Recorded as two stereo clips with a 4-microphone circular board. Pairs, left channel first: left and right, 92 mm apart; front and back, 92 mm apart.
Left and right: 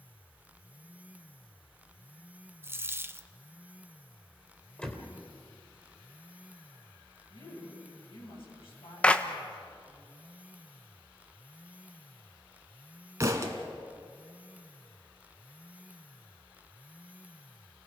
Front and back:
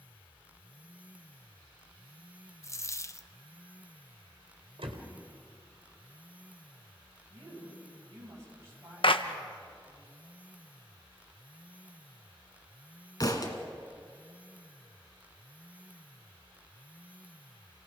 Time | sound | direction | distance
2.6 | a dropped coin | 40° right | 0.6 m
4.8 | a door slam | 170° left | 3 m
7.3 | a woman speaking | 120° left | 8 m
9.0 | a clap | 15° left | 0.9 m
13.2 | a thud | 40° right | 2 m